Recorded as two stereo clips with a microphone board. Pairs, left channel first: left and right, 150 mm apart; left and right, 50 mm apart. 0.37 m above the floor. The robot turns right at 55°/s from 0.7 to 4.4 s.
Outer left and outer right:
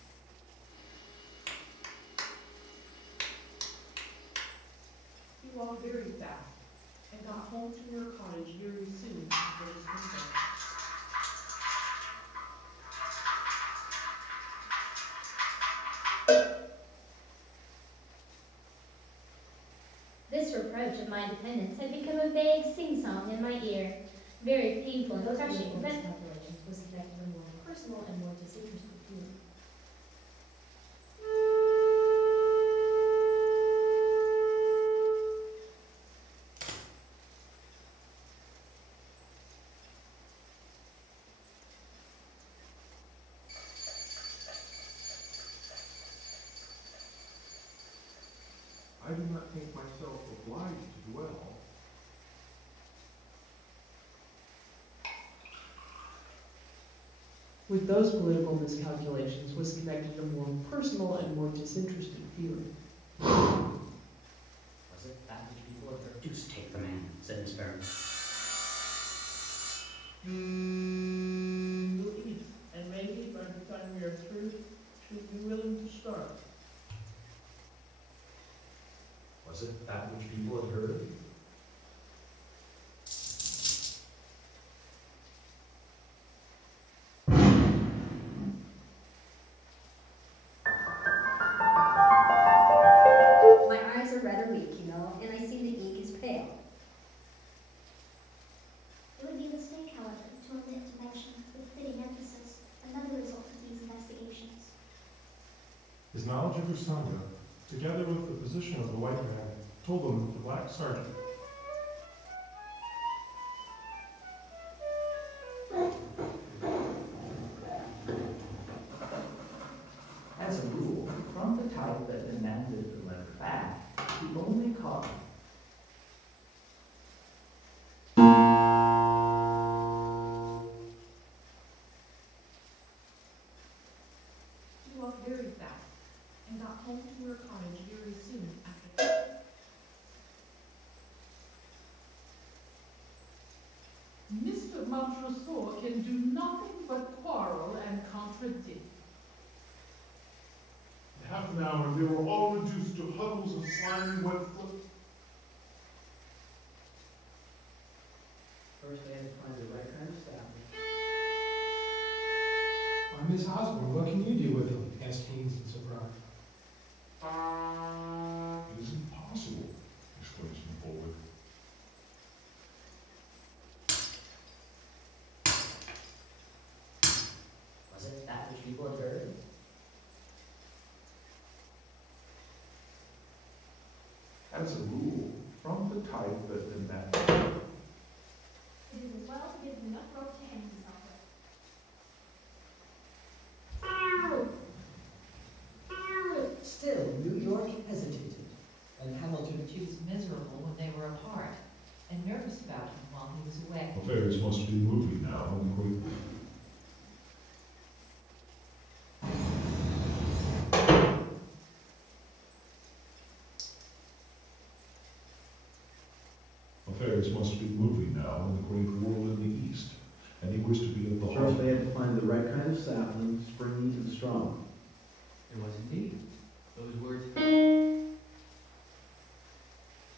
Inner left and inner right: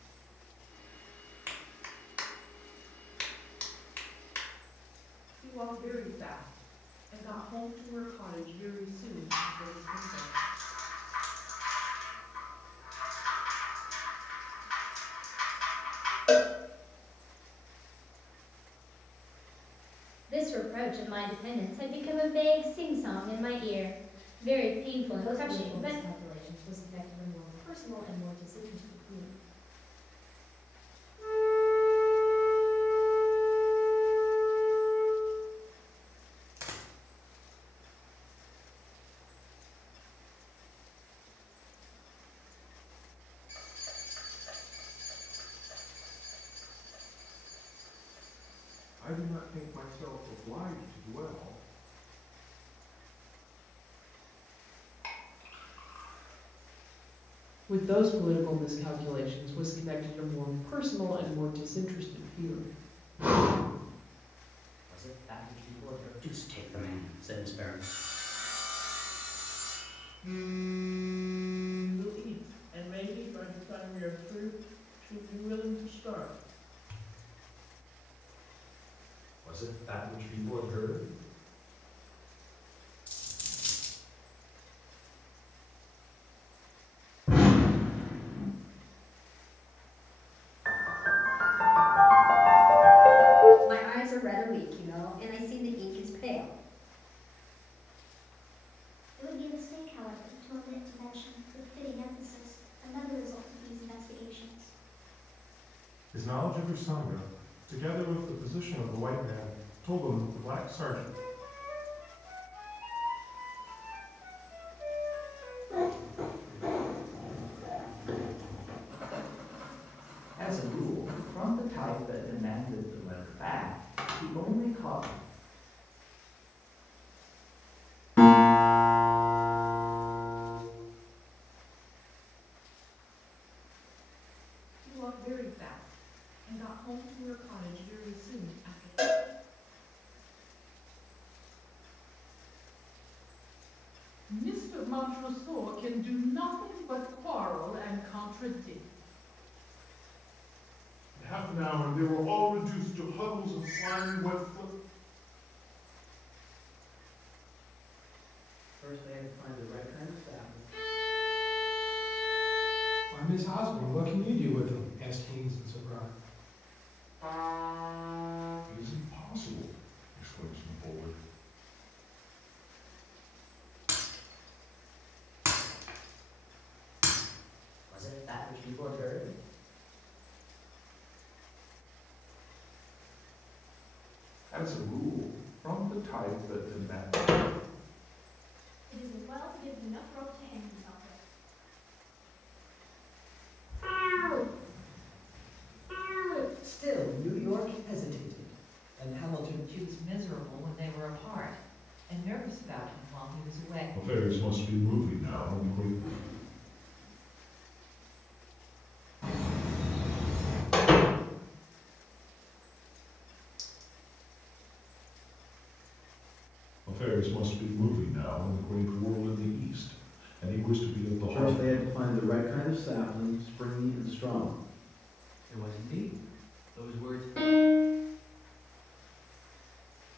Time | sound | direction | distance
1.5 | a clap | 50° right (ahead or behind) | 0.8 m
5.4 | a woman speaking | 40° left (ahead or behind) | 1.2 m
9.3 | a rattle | 10° left (ahead or behind) | 1.6 m
16.3 | a cowbell | 15° left (ahead or behind) | 0.6 m
20.3 | a woman speaking | 15° right (ahead or behind) | 1.2 m
25.0 | a woman speaking | centre (ahead or behind) | 1.5 m
31.2 | a flute | 40° left (ahead or behind) | 1.3 m
36.6 | a dropped coin | 60° right (ahead or behind) | 0.6 m
43.5 | keys jangling | 35° left (ahead or behind) | 1.4 m
49.0 | a man speaking | 10° right (ahead or behind) | 1.5 m
55.0 | a clink | 40° left (ahead or behind) | 0.9 m
57.7 | a woman speaking | 20° right (ahead or behind) | 0.8 m
63.2 | breathing | 35° right (ahead or behind) | 0.5 m
64.9 | a man speaking | 5° left (ahead or behind) | 0.9 m
66.2 | a man speaking | 10° left (ahead or behind) | 1.1 m
67.8 | sawing | 10° right (ahead or behind) | 1.6 m
70.2 | a phone buzzing | 5° left (ahead or behind) | 1.7 m
71.9 | a woman speaking | 5° left (ahead or behind) | 1.6 m
76.9 | a pop | 35° right (ahead or behind) | 0.5 m
79.5 | a man speaking | 25° left (ahead or behind) | 1.9 m
83.1 | a dropped coin | 30° left (ahead or behind) | 0.5 m
87.3 | an explosion | 5° right (ahead or behind) | 1.8 m
90.7 | a piano | 15° left (ahead or behind) | 0.5 m
93.7 | a woman speaking | 20° left (ahead or behind) | 0.9 m
99.2 | a woman speaking | 20° left (ahead or behind) | 1.1 m
106.1 | a man speaking | 40° right (ahead or behind) | 1.4 m
111.1 | a flute | 35° right (ahead or behind) | 0.9 m
115.7 | a cat meowing | 5° right (ahead or behind) | 1.3 m
118.9 | writing | 20° right (ahead or behind) | 0.9 m
120.4 | a man speaking | 25° left (ahead or behind) | 0.9 m
124.0 | a cupboard door | 20° right (ahead or behind) | 0.5 m
128.2 | a guitar | 40° left (ahead or behind) | 1.6 m
134.8 | a woman speaking | 5° right (ahead or behind) | 1.5 m
139.0 | a cowbell | 5° right (ahead or behind) | 1.5 m
144.3 | a woman speaking | 20° right (ahead or behind) | 1.6 m
151.2 | a man speaking | 30° left (ahead or behind) | 1.0 m
153.6 | a ringtone | 20° right (ahead or behind) | 1.2 m
158.8 | a man speaking | 20° right (ahead or behind) | 1.5 m
160.7 | a violin | 10° left (ahead or behind) | 1.8 m
163.1 | a man speaking | 25° left (ahead or behind) | 1.7 m
167.2 | a trumpet | 5° left (ahead or behind) | 1.6 m
168.7 | a man speaking | 35° left (ahead or behind) | 1.5 m
173.9 | breaking glass | 60° right (ahead or behind) | 0.7 m
177.9 | a man speaking | 25° left (ahead or behind) | 1.0 m
184.5 | a man speaking | 15° left (ahead or behind) | 1.2 m
187.1 | a door slam | 5° right (ahead or behind) | 0.6 m
188.9 | a woman speaking | 15° right (ahead or behind) | 1.7 m
193.7 | a cat meowing | centre (ahead or behind) | 1.7 m
196.6 | a man speaking | 30° left (ahead or behind) | 1.7 m
199.7 | a woman speaking | 35° right (ahead or behind) | 1.4 m
203.9 | a man speaking | 30° right (ahead or behind) | 1.8 m
206.0 | an explosion | 25° left (ahead or behind) | 0.9 m
209.2 | laughter | 20° left (ahead or behind) | 1.9 m
210.7 | a door slam | 15° left (ahead or behind) | 1.0 m
213.6 | a clink | 5° left (ahead or behind) | 1.1 m
216.9 | a man speaking | 30° left (ahead or behind) | 1.5 m
221.3 | a man speaking | 20° left (ahead or behind) | 0.8 m
225.5 | a man speaking | 35° left (ahead or behind) | 1.5 m
227.4 | a piano | 20° left (ahead or behind) | 1.5 m